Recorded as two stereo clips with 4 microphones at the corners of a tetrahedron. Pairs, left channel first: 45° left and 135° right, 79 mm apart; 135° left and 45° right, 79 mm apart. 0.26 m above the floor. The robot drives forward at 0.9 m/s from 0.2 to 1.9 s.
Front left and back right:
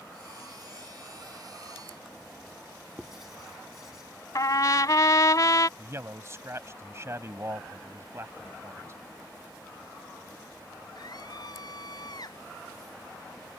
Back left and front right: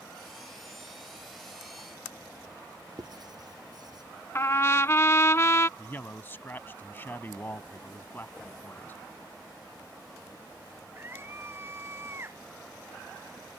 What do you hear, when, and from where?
3.0 s writing: 50° right
4.3 s a trumpet: 85° left
5.8 s a man speaking: 170° right
10.9 s a scream: 15° left